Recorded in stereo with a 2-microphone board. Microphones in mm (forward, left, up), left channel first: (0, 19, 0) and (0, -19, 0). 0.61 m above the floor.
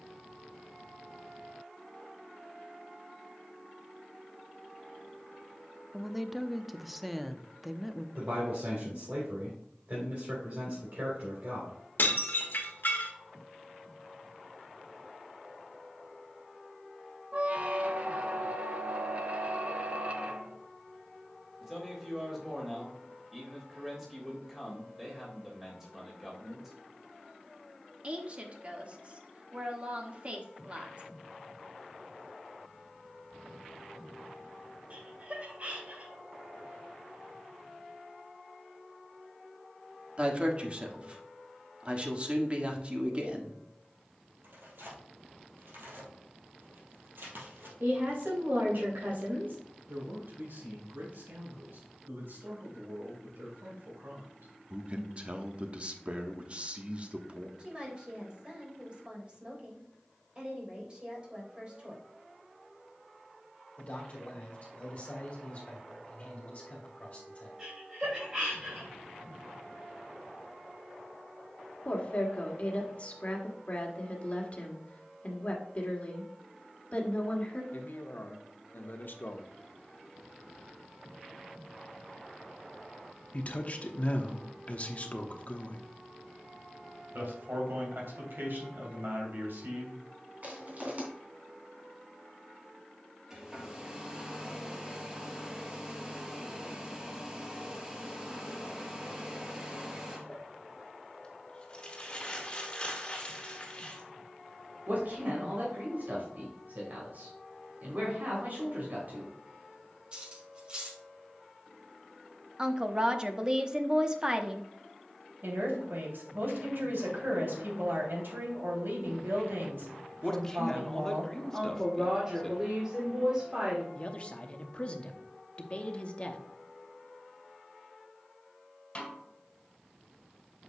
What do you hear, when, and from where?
5.9 s a woman speaking: centre (ahead or behind), 0.5 m
8.2 s a man speaking: 55° right (ahead or behind), 2.5 m
12.0 s dishes clattering: 65° left (ahead or behind), 1.2 m
17.3 s a squeak: 35° right (ahead or behind), 0.7 m
21.6 s a man speaking: 10° right (ahead or behind), 3 m
28.0 s a woman speaking: 35° right (ahead or behind), 1.3 m
34.9 s laughter: 40° right (ahead or behind), 2 m
40.2 s a man speaking: 30° right (ahead or behind), 1.3 m
44.4 s tearing paper: 70° right (ahead or behind), 3 m
47.8 s a woman speaking: 55° right (ahead or behind), 3 m
49.9 s a man speaking: 65° right (ahead or behind), 4 m
54.7 s a man speaking: 35° right (ahead or behind), 1.0 m
57.6 s a woman speaking: 25° right (ahead or behind), 3 m
63.8 s a man speaking: 45° left (ahead or behind), 2.0 m
67.6 s laughter: 20° right (ahead or behind), 3.5 m
71.8 s a woman speaking: 35° left (ahead or behind), 1.5 m
77.7 s a man speaking: 60° left (ahead or behind), 1.0 m
83.3 s a man speaking: 40° left (ahead or behind), 0.9 m
87.1 s a man speaking: 70° right (ahead or behind), 3 m
90.4 s crushing: 45° right (ahead or behind), 3 m
93.3 s a hair dryer: 20° right (ahead or behind), 2.5 m
100.3 s crumpling: 25° left (ahead or behind), 1.9 m
104.9 s a man speaking: 50° right (ahead or behind), 2.5 m
110.1 s cutlery clinking: 30° right (ahead or behind), 2.0 m
112.6 s a woman speaking: 20° right (ahead or behind), 0.7 m
115.4 s a woman speaking: 70° right (ahead or behind), 3 m
120.2 s a man speaking: 15° left (ahead or behind), 1.1 m
121.5 s a woman speaking: 20° right (ahead or behind), 2 m
124.0 s a man speaking: 35° left (ahead or behind), 0.8 m
128.9 s a snare drum: 30° left (ahead or behind), 1.9 m